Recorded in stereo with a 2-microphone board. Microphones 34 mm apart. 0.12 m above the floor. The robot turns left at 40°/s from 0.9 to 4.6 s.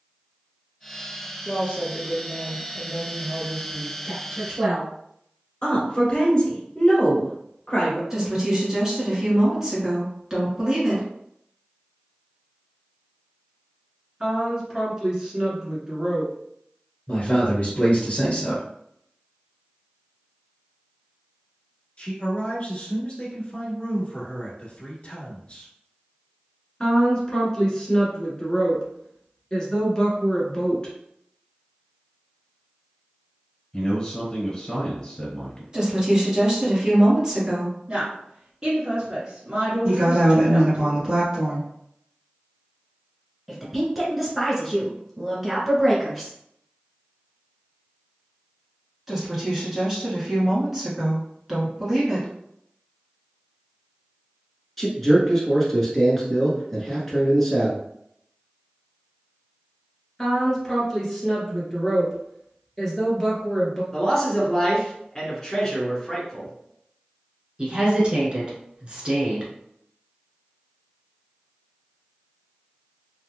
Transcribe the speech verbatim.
twelve says a good man, and then how does he... Chapter twelve. Ah, for Pansy. No, cried Rose. Just what you suggested a few moments ago. Don't believe it. Hans promptly snubbed with the rope. My father is pleased to say so. She arrives as soon as they can find room for her at the Three Tuns. Hans promptly snubbed with the rope, as though Buck were a boat. He knows something of science, said Micah. Just what you suggested a few moments ago. Now, in the first place, my daughter... He got out and went up on the platform. If the pink kitten despises you, look out for breakers. Just what you suggested a few moments ago. Don't believe it. Chip jerked his horse to a standstill and half turned in the saddle. Hans promptly snubbed with the rope, as though Buck were a boat. The losses of life and of treasure were frightful. He hesitated and stayed.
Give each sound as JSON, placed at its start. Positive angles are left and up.
{"t": 1.4, "sound": "a woman speaking", "azimuth_deg": 175, "distance_m": 1.5}
{"t": 4.0, "sound": "a woman speaking", "side_deg": -40, "distance_m": 1.5}
{"t": 5.6, "sound": "a woman speaking", "side_deg": 30, "distance_m": 1.6}
{"t": 8.1, "sound": "a woman speaking", "side_deg": -15, "distance_m": 1.6}
{"t": 14.2, "sound": "a woman speaking", "side_deg": -20, "distance_m": 1.3}
{"t": 17.1, "sound": "a man speaking", "side_deg": 40, "distance_m": 1.8}
{"t": 22.0, "sound": "a man speaking", "side_deg": 40, "distance_m": 1.4}
{"t": 26.8, "sound": "a woman speaking", "side_deg": 20, "distance_m": 1.2}
{"t": 33.7, "sound": "a man speaking", "side_deg": 20, "distance_m": 1.8}
{"t": 35.7, "sound": "a woman speaking", "side_deg": -25, "distance_m": 2.0}
{"t": 37.9, "sound": "a woman speaking", "side_deg": -25, "distance_m": 1.6}
{"t": 39.9, "sound": "a woman speaking", "side_deg": -20, "distance_m": 1.2}
{"t": 43.5, "sound": "a woman speaking", "side_deg": -5, "distance_m": 1.2}
{"t": 49.1, "sound": "a woman speaking", "side_deg": -10, "distance_m": 1.6}
{"t": 54.8, "sound": "a man speaking", "side_deg": 5, "distance_m": 1.3}
{"t": 60.2, "sound": "a woman speaking", "side_deg": 10, "distance_m": 1.6}
{"t": 63.9, "sound": "a man speaking", "side_deg": 15, "distance_m": 1.4}
{"t": 67.6, "sound": "a woman speaking", "side_deg": -30, "distance_m": 1.3}